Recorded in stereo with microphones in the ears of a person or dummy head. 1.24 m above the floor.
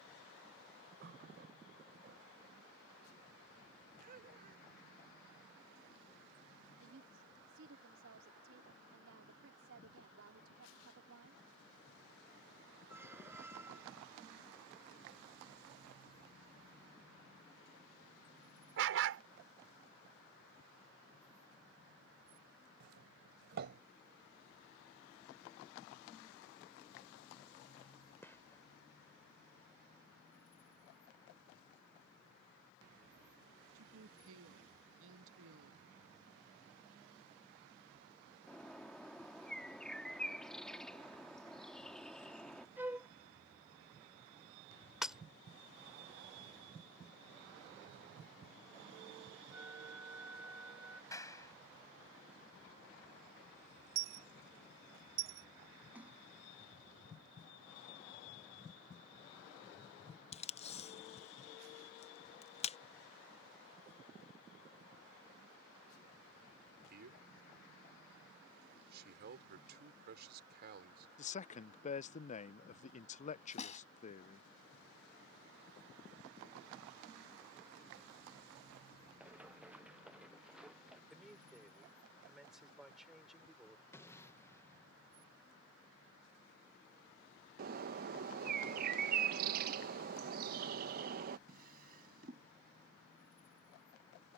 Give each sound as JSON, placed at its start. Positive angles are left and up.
{"t": 1.0, "sound": "a running tap", "side_deg": -45}
{"t": 4.0, "sound": "laughter", "side_deg": -40}
{"t": 6.8, "sound": "a woman speaking", "side_deg": -80}
{"t": 12.9, "sound": "a squeak", "side_deg": -5}
{"t": 18.8, "sound": "a dog barking", "side_deg": -65}
{"t": 22.8, "sound": "a doorbell", "side_deg": -45}
{"t": 28.2, "sound": "a gunshot", "side_deg": 20}
{"t": 33.8, "sound": "a woman speaking", "side_deg": -85}
{"t": 38.5, "sound": "a bird", "side_deg": 10}
{"t": 42.8, "sound": "a flute", "side_deg": -20}
{"t": 45.0, "sound": "breaking glass", "side_deg": -10}
{"t": 49.5, "sound": "a flute", "side_deg": 0}
{"t": 51.1, "sound": "a clap", "side_deg": 20}
{"t": 54.0, "sound": "a dropped coin", "side_deg": -65}
{"t": 56.0, "sound": "a splash", "side_deg": 0}
{"t": 60.3, "sound": "tape being pulled", "side_deg": 40}
{"t": 66.9, "sound": "a man speaking", "side_deg": -45}
{"t": 71.2, "sound": "a man speaking", "side_deg": 45}
{"t": 73.6, "sound": "a snare drum", "side_deg": 45}
{"t": 79.2, "sound": "running footsteps", "side_deg": 0}
{"t": 81.1, "sound": "a man speaking", "side_deg": 5}
{"t": 83.9, "sound": "an explosion", "side_deg": 20}
{"t": 87.6, "sound": "a bird", "side_deg": -60}
{"t": 91.5, "sound": "a drawer", "side_deg": -60}